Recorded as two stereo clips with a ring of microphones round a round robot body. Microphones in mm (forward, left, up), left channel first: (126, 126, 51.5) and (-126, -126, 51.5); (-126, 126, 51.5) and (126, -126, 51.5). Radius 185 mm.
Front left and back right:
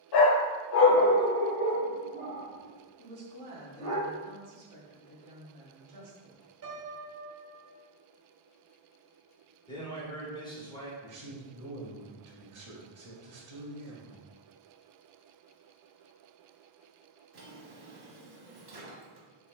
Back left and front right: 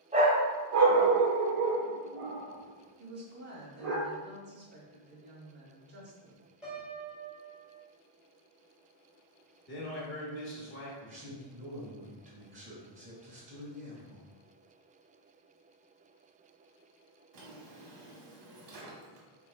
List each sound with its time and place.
0.1 s a dog barking: 30° left, 0.8 m; by 4.0 s 85° right, 1.9 m
3.0 s a woman speaking: 105° right, 2 m
6.6 s a piano: 130° right, 1.8 m
9.7 s a man speaking: 115° left, 1.6 m
11.0 s a man speaking: 110° right, 1.9 m
17.3 s a drawer: 80° right, 1.4 m